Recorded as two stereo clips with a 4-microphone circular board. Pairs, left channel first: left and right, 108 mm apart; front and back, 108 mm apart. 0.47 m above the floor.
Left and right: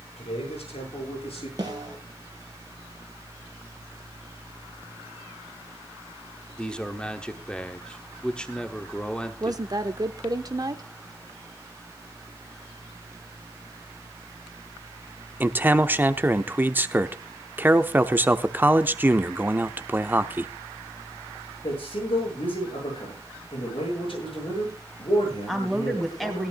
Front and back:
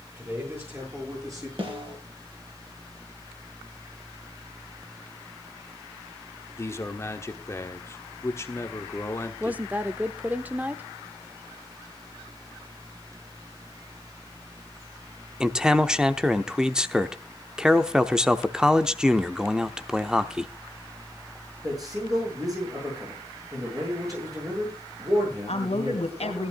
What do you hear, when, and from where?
0.2 s a man speaking: 110° left, 9 m; by 1.5 s 120° left, 8.5 m
1.6 s a snare drum: 140° right, 5.5 m
6.6 s a man speaking: 20° left, 1.3 m
9.4 s a woman speaking: 115° right, 0.8 m
15.4 s a man speaking: 110° right, 0.7 m
21.6 s a man speaking: 125° left, 9.5 m
25.5 s a man speaking: straight ahead, 3 m